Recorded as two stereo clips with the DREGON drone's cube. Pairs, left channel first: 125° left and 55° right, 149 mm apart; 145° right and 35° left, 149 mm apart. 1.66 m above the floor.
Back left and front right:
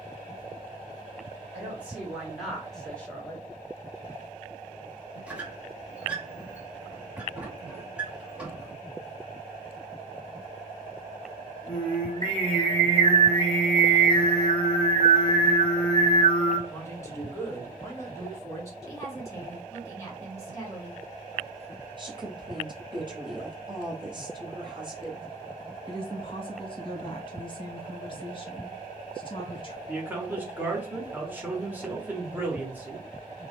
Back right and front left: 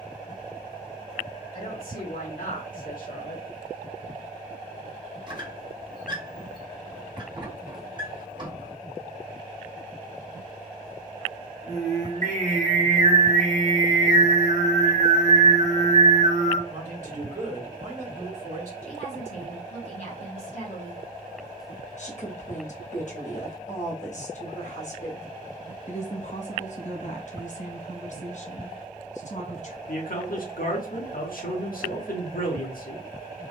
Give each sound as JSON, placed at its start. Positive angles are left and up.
{"t": 1.5, "sound": "a woman speaking", "azimuth_deg": -135, "distance_m": 1.7}
{"t": 5.3, "sound": "a squeak", "azimuth_deg": 20, "distance_m": 1.0}
{"t": 11.7, "sound": "singing", "azimuth_deg": 70, "distance_m": 0.9}
{"t": 16.7, "sound": "a man speaking", "azimuth_deg": 60, "distance_m": 1.1}
{"t": 18.8, "sound": "a woman speaking", "azimuth_deg": -170, "distance_m": 1.3}
{"t": 22.0, "sound": "a woman speaking", "azimuth_deg": -110, "distance_m": 0.9}
{"t": 25.9, "sound": "a woman speaking", "azimuth_deg": 180, "distance_m": 1.0}
{"t": 29.9, "sound": "a man speaking", "azimuth_deg": -135, "distance_m": 1.0}